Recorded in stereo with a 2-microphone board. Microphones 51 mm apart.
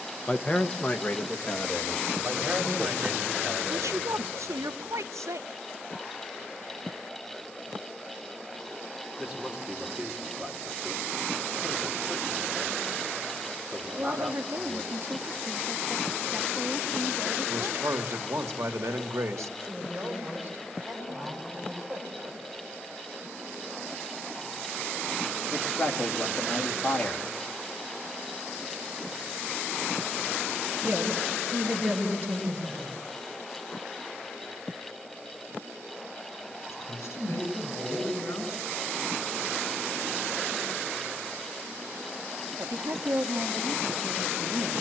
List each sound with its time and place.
0.3 s a man speaking: 15° left (ahead or behind), 1.1 m; by 3.2 s 30° left (ahead or behind), 3 m
2.2 s a man speaking: 35° right (ahead or behind), 8.5 m
3.7 s a woman speaking: 75° right (ahead or behind), 0.7 m
9.2 s a man speaking: 15° right (ahead or behind), 4 m
13.9 s a woman speaking: 55° right (ahead or behind), 1.7 m
17.5 s a man speaking: 70° right (ahead or behind), 2 m
19.6 s a woman speaking: 40° right (ahead or behind), 9 m
25.5 s a man speaking: 30° left (ahead or behind), 3 m
30.8 s a woman speaking: 35° right (ahead or behind), 6.5 m
36.7 s a man speaking: 55° left (ahead or behind), 8 m
42.6 s a woman speaking: 70° right (ahead or behind), 2.5 m